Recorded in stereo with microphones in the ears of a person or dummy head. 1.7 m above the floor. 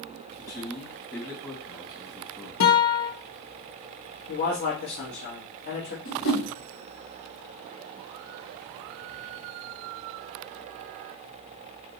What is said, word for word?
Two biblical accounts of the flood. He was like the sunshine, penetrating.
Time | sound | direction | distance
0.4 | a man speaking | 20° left (ahead or behind) | 2 m
2.6 | a guitar | 85° left | 1.5 m
4.3 | a man speaking | 55° left (ahead or behind) | 2.5 m
6.0 | a whoosh | 65° left (ahead or behind) | 3 m